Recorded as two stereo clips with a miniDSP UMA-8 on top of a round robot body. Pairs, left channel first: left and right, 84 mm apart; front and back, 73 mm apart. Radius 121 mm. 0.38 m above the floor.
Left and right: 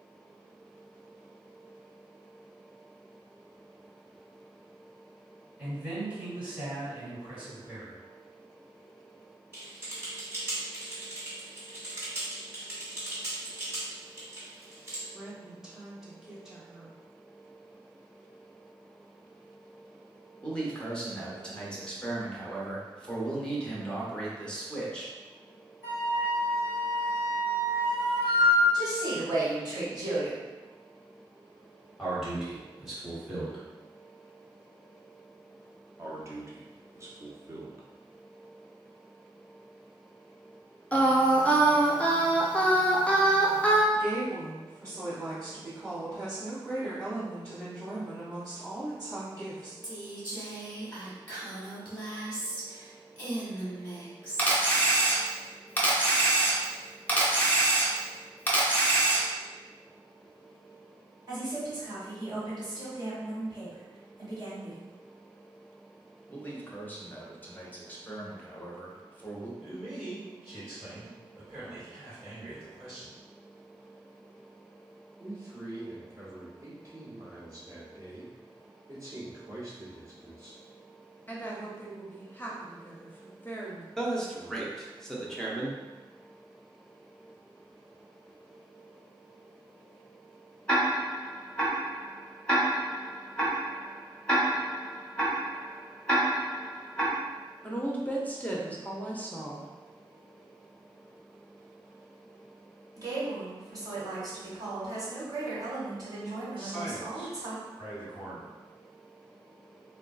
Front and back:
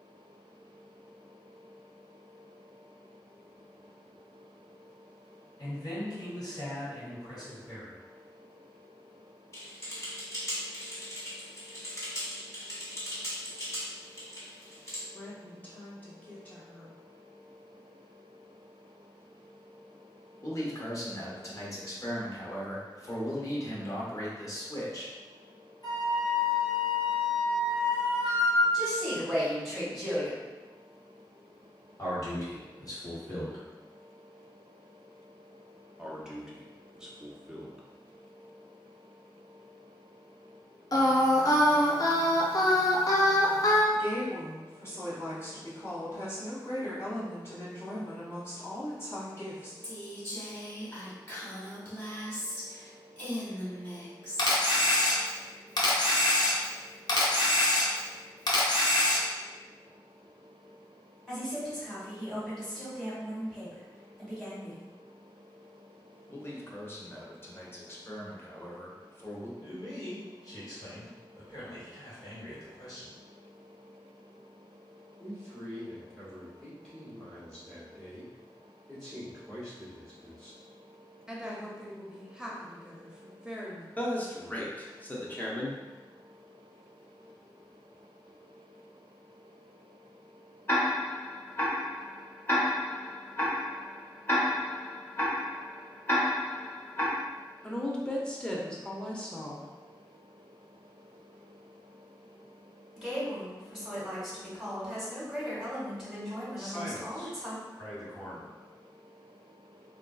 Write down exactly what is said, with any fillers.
And then came the sad and impressive burial. Threatened time to get to her. We'll leave Carson out of tonight's experiment, however, for we'll need him to operate this switch. To see the way you treat Julia. Our duty is fulfilled. Our duty is fulfilled. Uh, uh, uh, uh, uh, uh. Gaming, for so it likes to be called, has no greater element of enjoyment amongst all its high gifts. D J Iconoblast in the mix. As he sipped his coffee, he opened a still damp morning paper and began reading. We'll leave Carson out of tonight's experiment, however, for we'll... Who, me? She exclaimed, apparently half angry at the question. We three had covered eighteen miles that day. It seemed twice the distance. And I hope we will be happy together for very much. Oh, that's great, said the chairman. An old bedstead was all I saw. Gaming, for so it likes to be called, has no greater element of enjoyment amongst all its high. Right in the corner.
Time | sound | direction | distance
5.6 | a man speaking | 20° right | 2.0 m
9.5 | typing on a keyboard | 35° right | 1.9 m
15.1 | a woman speaking | 20° right | 1.2 m
20.4 | a man speaking | 15° left | 1.2 m
25.8 | a flute | 25° right | 1.7 m
28.7 | a woman speaking | 95° right | 1.9 m
32.0 | a man speaking | 5° right | 1.8 m
36.0 | a man speaking | 105° right | 0.9 m
40.9 | singing | 20° left | 0.7 m
43.9 | a woman speaking | 40° right | 1.2 m
49.8 | a woman speaking | 30° left | 1.7 m
54.4 | a camera shutter | 20° left | 0.8 m
61.3 | a woman speaking | 85° right | 1.9 m
66.3 | a man speaking | 35° left | 1.0 m
69.6 | a man speaking | 20° right | 1.9 m
75.2 | a man speaking | 85° right | 1.7 m
81.3 | a woman speaking | 110° left | 0.8 m
84.0 | a man speaking | 15° left | 0.8 m
90.7 | ticking | 25° left | 1.2 m
97.6 | a woman speaking | 55° left | 0.8 m
103.0 | a woman speaking | 95° right | 1.9 m
106.6 | a man speaking | 30° right | 2.0 m